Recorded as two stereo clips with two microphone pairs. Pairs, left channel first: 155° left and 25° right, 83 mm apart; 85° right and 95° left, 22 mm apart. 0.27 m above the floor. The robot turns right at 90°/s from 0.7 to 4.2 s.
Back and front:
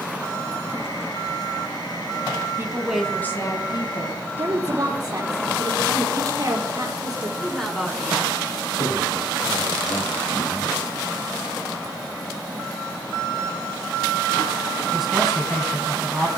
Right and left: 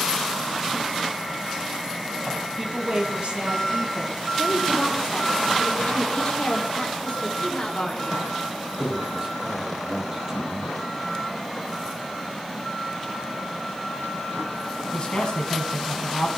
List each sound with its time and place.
2.6 s a woman speaking: 30° left, 2.5 m; by 4.2 s 175° left, 2.5 m
4.4 s a woman speaking: 65° right, 4.5 m
7.4 s a woman speaking: 120° right, 4 m
8.8 s a man speaking: 170° left, 6.5 m
14.9 s a man speaking: 115° right, 2 m